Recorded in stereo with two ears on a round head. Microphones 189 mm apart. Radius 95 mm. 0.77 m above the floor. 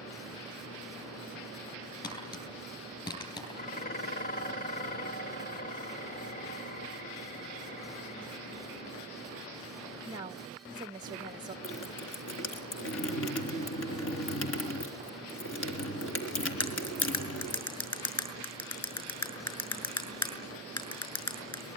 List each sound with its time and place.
2.0 s tapping: 25° left (ahead or behind), 9.5 m
3.5 s dishes clattering: 40° left (ahead or behind), 2.0 m
10.1 s a woman speaking: 20° right (ahead or behind), 0.8 m
11.6 s dripping: 70° left (ahead or behind), 3.5 m
16.6 s cutlery clinking: 25° left (ahead or behind), 6 m